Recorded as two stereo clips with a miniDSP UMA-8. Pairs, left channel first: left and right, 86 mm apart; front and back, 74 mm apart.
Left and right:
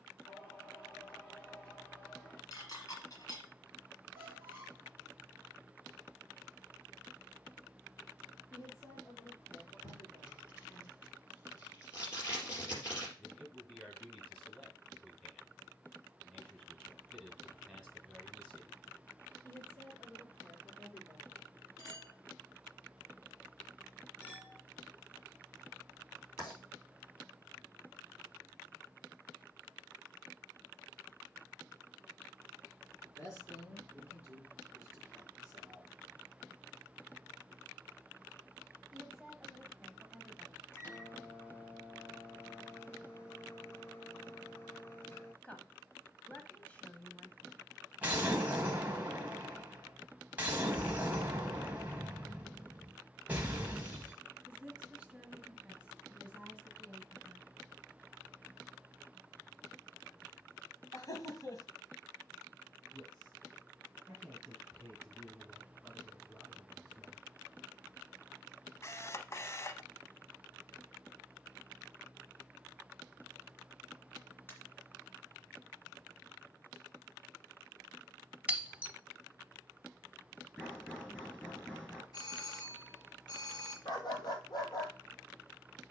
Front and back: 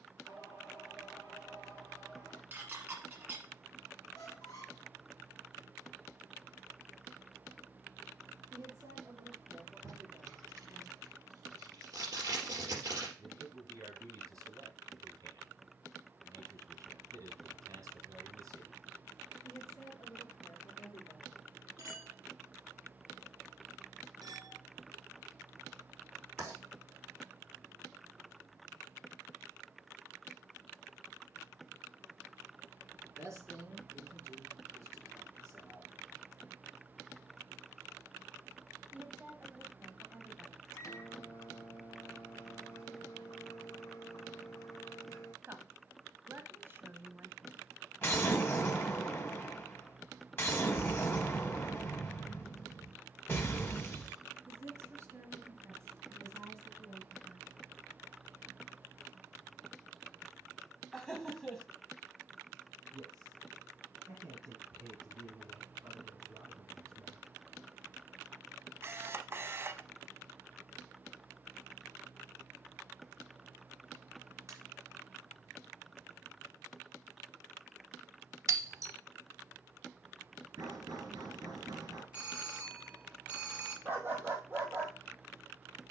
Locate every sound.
0.2 s singing: 160° left, 4.5 m
2.5 s dishes clattering: 125° left, 1.8 m
4.1 s a squeak: 25° right, 1.6 m
8.5 s a woman speaking: 130° left, 4 m
9.8 s tape being pulled: 140° left, 4 m
13.2 s a man speaking: 170° left, 2.5 m
19.4 s a woman speaking: 25° left, 2.5 m
21.8 s a clink: 135° left, 4 m
24.2 s a clink: 155° left, 3 m
26.4 s writing: 130° left, 4 m
33.0 s a man speaking: 135° left, 3 m
38.9 s a woman speaking: 170° right, 1.0 m
40.7 s a microwave: 30° left, 1.6 m
45.4 s a woman speaking: 150° left, 1.1 m
48.0 s an explosion: 30° right, 1.7 m
54.5 s a woman speaking: 165° right, 1.7 m
60.9 s laughter: 85° left, 1.3 m
62.9 s a man speaking: 175° left, 2.5 m
68.8 s a camera shutter: 135° left, 0.5 m
74.5 s a pop: 150° left, 1.9 m
78.5 s breaking glass: 160° right, 0.8 m
80.6 s knocking: 170° left, 2 m
82.1 s a doorbell: 110° left, 3 m
83.8 s a dog barking: 120° left, 2 m